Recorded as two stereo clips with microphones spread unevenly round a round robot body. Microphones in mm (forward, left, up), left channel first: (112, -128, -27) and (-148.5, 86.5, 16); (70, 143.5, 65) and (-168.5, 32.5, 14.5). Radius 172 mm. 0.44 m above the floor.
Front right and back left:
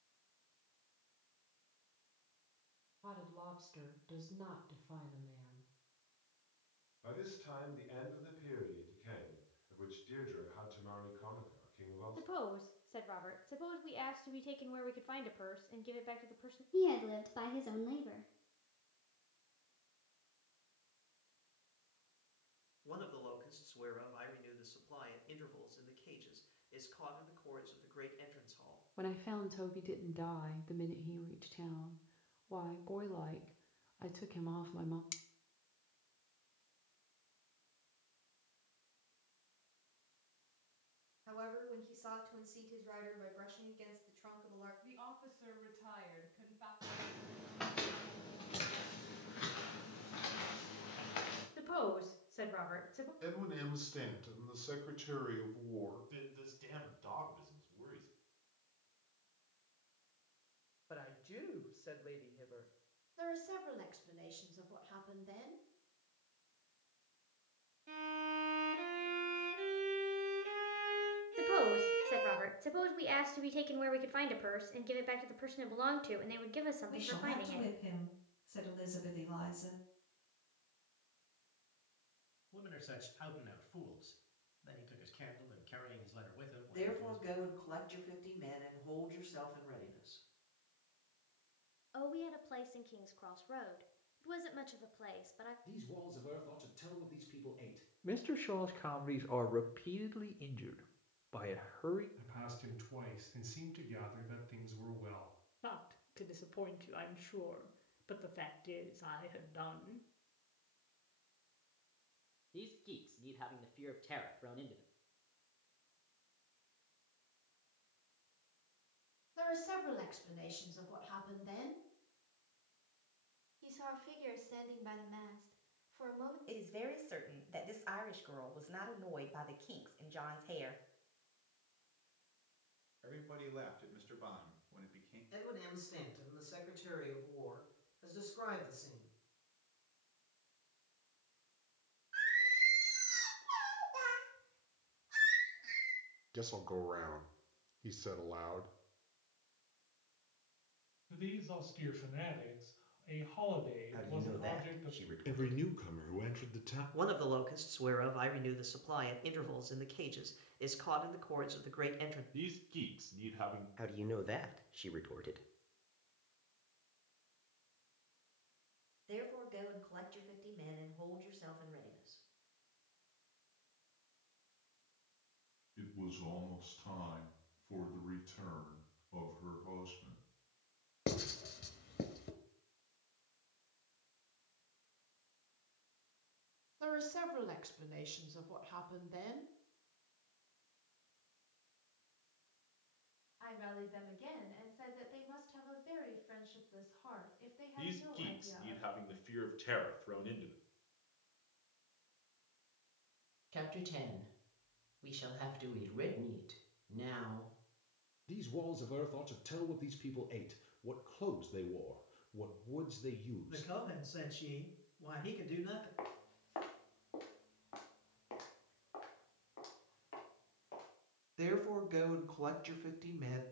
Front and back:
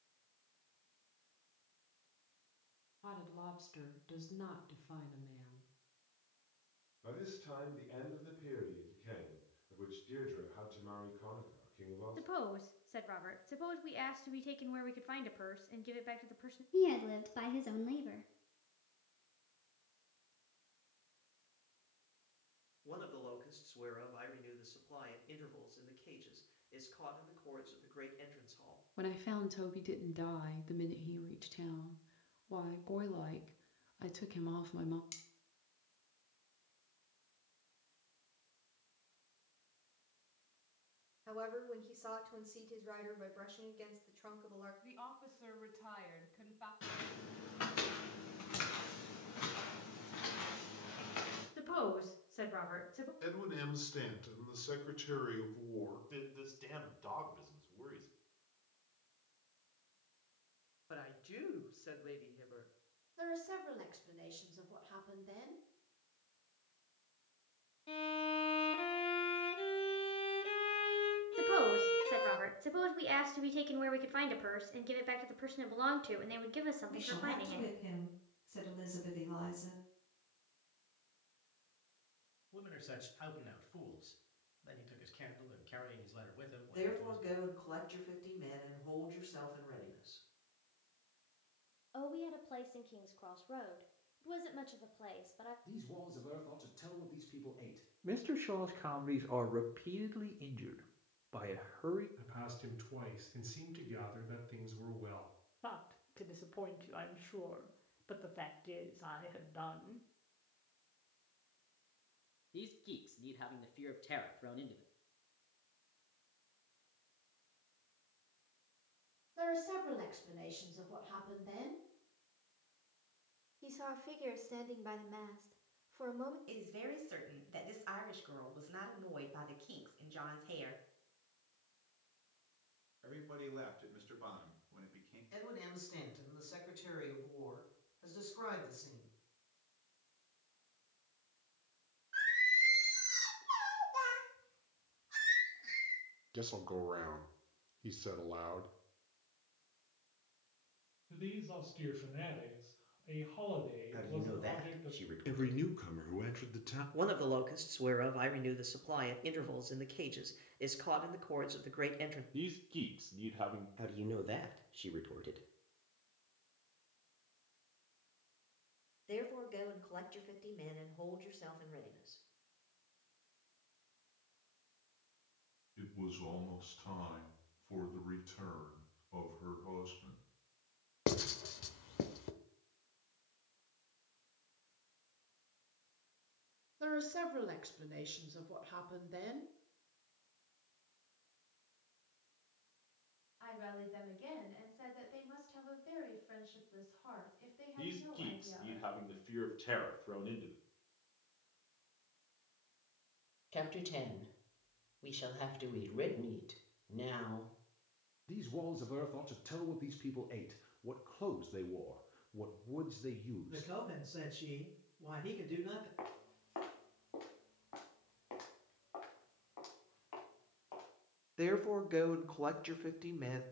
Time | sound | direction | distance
3.0 | a woman speaking | 60° left | 1.4 m
7.0 | a man speaking | 35° right | 5.5 m
12.2 | a woman speaking | straight ahead | 0.8 m
16.7 | a woman speaking | 10° right | 0.8 m
22.9 | a man speaking | 30° right | 1.9 m
29.0 | a woman speaking | 25° left | 0.9 m
35.1 | cutlery clinking | 50° right | 0.7 m
41.3 | a woman speaking | 125° left | 2.5 m
44.8 | a woman speaking | 115° left | 3.5 m
46.8 | footsteps | 60° left | 2 m
51.6 | a woman speaking | 10° right | 1.7 m
53.2 | a man speaking | 50° left | 2.5 m
56.1 | a man speaking | 120° left | 3 m
60.9 | a woman speaking | 35° left | 1.5 m
63.2 | a woman speaking | 165° right | 2 m
67.9 | a violin | 90° left | 0.8 m
71.4 | a woman speaking | 155° right | 1.2 m
76.9 | a woman speaking | 15° right | 4 m
82.5 | a man speaking | straight ahead | 2.5 m
86.7 | a woman speaking | 5° left | 5 m
91.9 | a woman speaking | 50° right | 0.9 m
95.7 | a man speaking | 60° right | 1.5 m
98.0 | a man speaking | 105° right | 0.8 m
102.2 | a man speaking | 175° left | 2.5 m
105.6 | a woman speaking | 70° right | 1.0 m
112.5 | a man speaking | 30° left | 0.9 m
119.4 | a woman speaking | 80° right | 5.5 m
123.6 | a woman speaking | 135° left | 1.7 m
126.5 | a woman speaking | 135° right | 2 m
133.0 | a man speaking | 165° right | 2.5 m
135.3 | a man speaking | 20° left | 4.5 m
142.1 | singing | 160° left | 3 m
146.3 | a man speaking | 140° right | 0.8 m
151.1 | a man speaking | 50° right | 2.5 m
153.9 | a man speaking | 160° left | 2.5 m
155.2 | a man speaking | 15° right | 1.0 m
156.9 | a man speaking | straight behind | 1.1 m
162.3 | a man speaking | 165° left | 0.9 m
163.8 | a man speaking | 125° right | 0.9 m
169.1 | a woman speaking | 85° left | 2 m
175.8 | a man speaking | 10° left | 3 m
181.1 | writing | 20° left | 0.7 m
186.8 | a woman speaking | 175° left | 1.4 m
193.4 | a woman speaking | 5° right | 3.5 m
197.8 | a man speaking | 55° right | 1.5 m
203.5 | a woman speaking | 95° left | 2.5 m
208.3 | a man speaking | 70° right | 0.8 m
213.5 | a man speaking | 80° right | 4 m
216.0 | footsteps | 15° right | 2 m
221.4 | a woman speaking | 135° left | 1.3 m